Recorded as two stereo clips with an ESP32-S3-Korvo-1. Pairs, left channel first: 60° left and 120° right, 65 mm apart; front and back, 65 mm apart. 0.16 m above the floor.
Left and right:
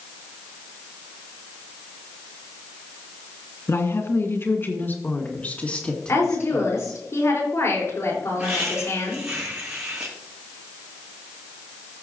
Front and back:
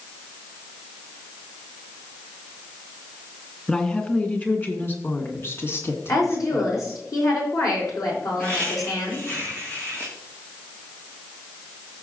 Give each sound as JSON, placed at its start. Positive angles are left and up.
{"t": 3.7, "sound": "a woman speaking", "azimuth_deg": 65, "distance_m": 2.0}
{"t": 6.1, "sound": "a woman speaking", "azimuth_deg": 15, "distance_m": 6.0}
{"t": 8.4, "sound": "laughter", "azimuth_deg": -60, "distance_m": 3.0}